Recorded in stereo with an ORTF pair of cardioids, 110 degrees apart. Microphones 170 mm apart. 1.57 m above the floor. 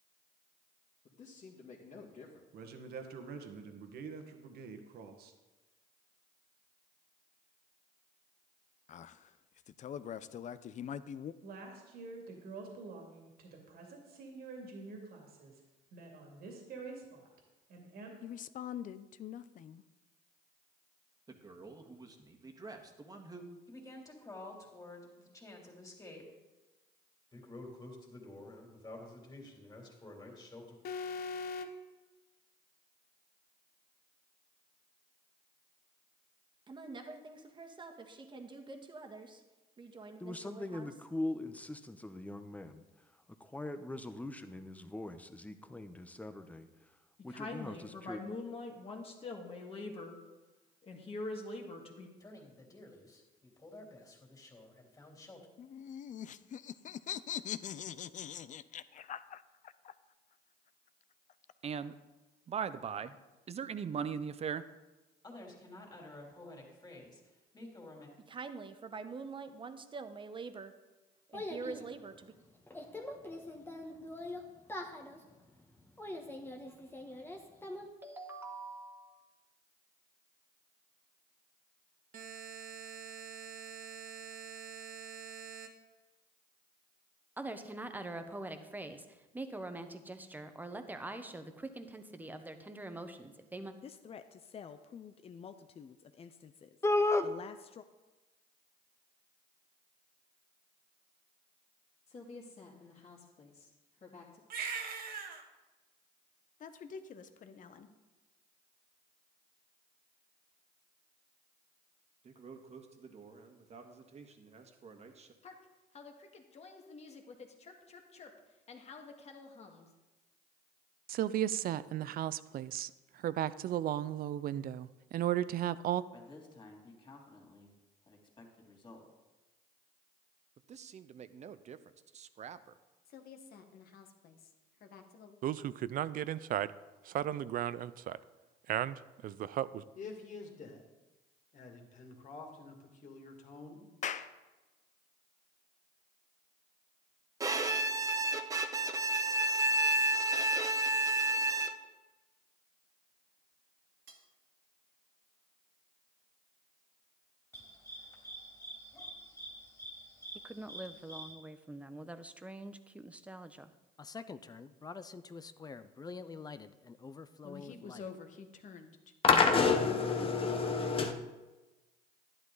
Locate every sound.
1.1 s a man speaking: 45° left, 2 m
2.5 s a man speaking: 70° right, 1.7 m
8.9 s a man speaking: 45° left, 0.6 m
11.4 s a woman speaking: 65° right, 2.5 m
18.2 s a woman speaking: 55° left, 0.6 m
21.3 s a man speaking: 20° right, 1.7 m
23.7 s a woman speaking: 20° left, 3.5 m
27.3 s a man speaking: 20° left, 3 m
30.9 s an alarm: 70° left, 1.1 m
36.7 s a woman speaking: 30° right, 1.6 m
40.2 s a man speaking: 10° left, 0.9 m
47.2 s a woman speaking: 35° left, 2 m
52.2 s a man speaking: 20° left, 3.5 m
55.6 s laughter: 50° left, 0.6 m
61.6 s a man speaking: 40° right, 0.7 m
65.2 s a woman speaking: 25° left, 3.5 m
68.2 s a woman speaking: 30° right, 1.0 m
71.3 s a child speaking: 15° left, 1.2 m
78.0 s a ringtone: 15° right, 1.9 m
82.1 s a buzzer: 55° right, 1.7 m
87.4 s a woman speaking: 10° right, 1.2 m
93.8 s a woman speaking: 35° left, 0.6 m
96.8 s a shout: 15° left, 1.0 m
102.1 s a woman speaking: 35° left, 2.5 m
104.5 s a baby crying: 60° right, 1.6 m
106.6 s a woman speaking: 50° left, 1.2 m
112.2 s a man speaking: 40° right, 1.8 m
115.4 s a woman speaking: 40° left, 1.9 m
121.1 s a woman speaking: 60° right, 0.5 m
126.1 s a man speaking: 30° left, 3 m
130.6 s a man speaking: 45° right, 0.8 m
133.1 s a woman speaking: 65° left, 1.7 m
135.4 s a man speaking: 55° right, 0.5 m
139.9 s a man speaking: 45° left, 2.5 m
144.0 s a clap: 45° left, 0.7 m
147.4 s a violin: 20° right, 0.9 m
154.1 s cutlery clinking: 65° right, 2 m
157.5 s a dog barking: 15° left, 3.5 m
160.3 s a woman speaking: 10° right, 0.8 m
164.0 s a man speaking: 25° left, 0.6 m
167.4 s a woman speaking: 50° left, 1.4 m
169.2 s a drill: 30° left, 1.1 m